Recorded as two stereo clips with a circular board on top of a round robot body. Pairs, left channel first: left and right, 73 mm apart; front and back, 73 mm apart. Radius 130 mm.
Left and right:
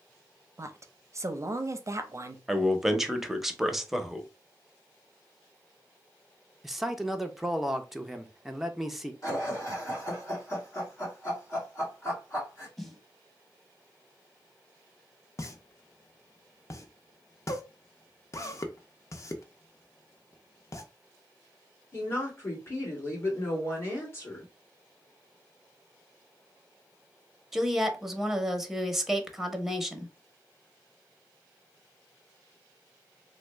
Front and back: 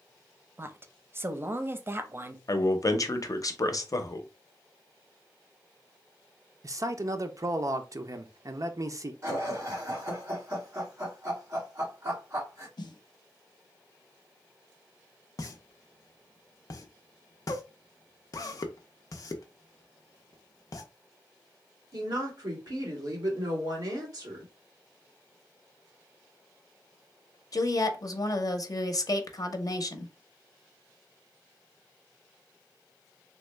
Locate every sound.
0.6 s a woman speaking: 130° right, 0.7 m
2.5 s a man speaking: 5° right, 0.8 m
6.6 s a man speaking: 175° right, 0.6 m
9.2 s laughter: 130° left, 2.5 m
12.8 s a snare drum: 5° left, 0.8 m
15.4 s a pop: 40° left, 0.5 m
21.9 s a woman speaking: 145° left, 2 m
27.5 s a woman speaking: 5° right, 0.8 m